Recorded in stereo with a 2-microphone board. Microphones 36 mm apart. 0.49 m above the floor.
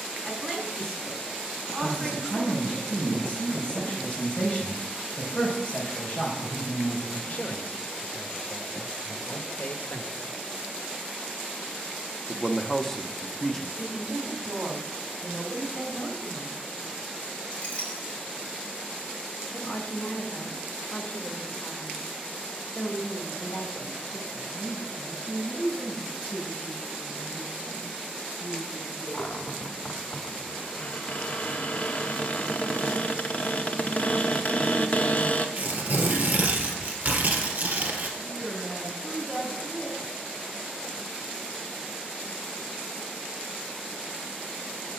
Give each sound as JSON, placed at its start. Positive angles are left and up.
{"t": 0.2, "sound": "a woman speaking", "side_deg": -10, "distance_m": 4.5}
{"t": 1.8, "sound": "a man speaking", "side_deg": 25, "distance_m": 3.0}
{"t": 7.1, "sound": "a man speaking", "side_deg": 45, "distance_m": 1.3}
{"t": 12.3, "sound": "a man speaking", "side_deg": 5, "distance_m": 0.8}
{"t": 13.8, "sound": "a woman speaking", "side_deg": -20, "distance_m": 1.6}
{"t": 17.5, "sound": "a clink", "side_deg": 35, "distance_m": 5.0}
{"t": 19.5, "sound": "a woman speaking", "side_deg": 45, "distance_m": 2.0}
{"t": 24.3, "sound": "a woman speaking", "side_deg": 5, "distance_m": 6.5}
{"t": 29.1, "sound": "a cupboard door", "side_deg": 40, "distance_m": 0.8}
{"t": 35.6, "sound": "tearing paper", "side_deg": -45, "distance_m": 1.6}
{"t": 38.2, "sound": "a woman speaking", "side_deg": 25, "distance_m": 4.0}